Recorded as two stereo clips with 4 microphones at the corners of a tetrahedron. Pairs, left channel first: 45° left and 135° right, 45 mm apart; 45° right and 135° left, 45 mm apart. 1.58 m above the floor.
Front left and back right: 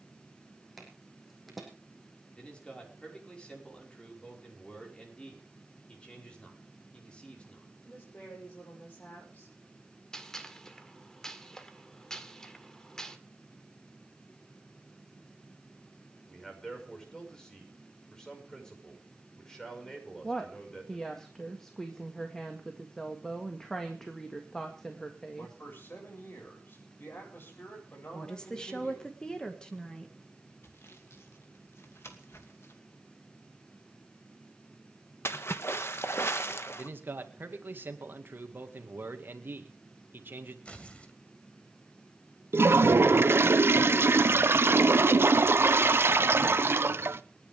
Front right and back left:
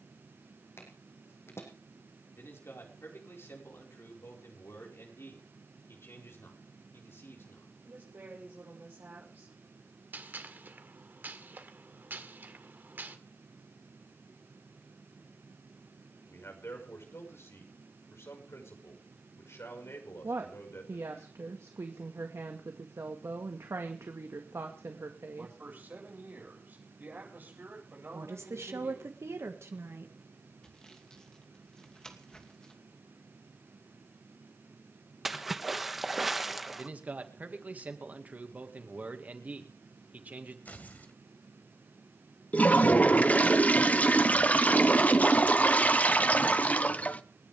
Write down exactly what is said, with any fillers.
Then is God perfectly simple and true both in word and deed. He changes not. He deceives not. Let's spare these little mishaps. We have therefore still to seek for some principle which shall enable us what? to know that... He asked her, squeezing her hand with his elbow and trying to read her thoughts in her face. But for seven years, the atmospheric phenomenon... What is the show at the theater tonight? Then is God perfectly simple and true both in word and deed. He changes...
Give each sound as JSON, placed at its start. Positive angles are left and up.
{"t": 0.8, "sound": "footsteps", "azimuth_deg": -40, "distance_m": 4.0}
{"t": 2.4, "sound": "a man speaking", "azimuth_deg": -20, "distance_m": 5.0}
{"t": 7.8, "sound": "a woman speaking", "azimuth_deg": 105, "distance_m": 6.0}
{"t": 10.1, "sound": "a gunshot", "azimuth_deg": 115, "distance_m": 1.6}
{"t": 16.3, "sound": "a man speaking", "azimuth_deg": -30, "distance_m": 5.5}
{"t": 20.2, "sound": "a woman speaking", "azimuth_deg": 125, "distance_m": 1.8}
{"t": 25.4, "sound": "a man speaking", "azimuth_deg": 85, "distance_m": 8.0}
{"t": 28.1, "sound": "a woman speaking", "azimuth_deg": 120, "distance_m": 1.9}
{"t": 30.6, "sound": "sawing", "azimuth_deg": 30, "distance_m": 2.5}
{"t": 35.2, "sound": "a splash", "azimuth_deg": 50, "distance_m": 1.2}
{"t": 36.8, "sound": "a man speaking", "azimuth_deg": -170, "distance_m": 2.0}
{"t": 40.6, "sound": "tearing paper", "azimuth_deg": -5, "distance_m": 2.0}
{"t": 42.5, "sound": "a toilet flushing", "azimuth_deg": -100, "distance_m": 0.8}